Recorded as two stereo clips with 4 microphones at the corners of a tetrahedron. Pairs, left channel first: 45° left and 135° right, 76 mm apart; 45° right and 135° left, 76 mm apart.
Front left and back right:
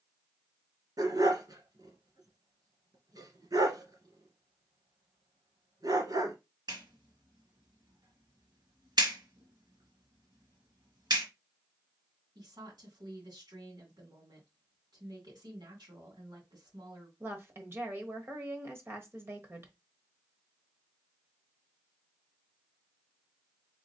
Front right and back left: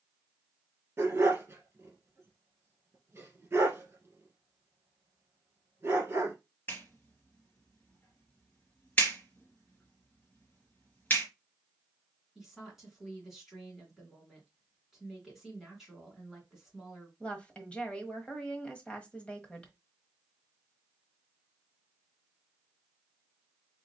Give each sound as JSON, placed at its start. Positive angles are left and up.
{"t": 1.0, "sound": "a dog barking", "azimuth_deg": -165, "distance_m": 2.0}
{"t": 6.7, "sound": "a clap", "azimuth_deg": -115, "distance_m": 2.5}
{"t": 12.3, "sound": "a woman speaking", "azimuth_deg": -140, "distance_m": 2.5}
{"t": 17.2, "sound": "a woman speaking", "azimuth_deg": -105, "distance_m": 1.2}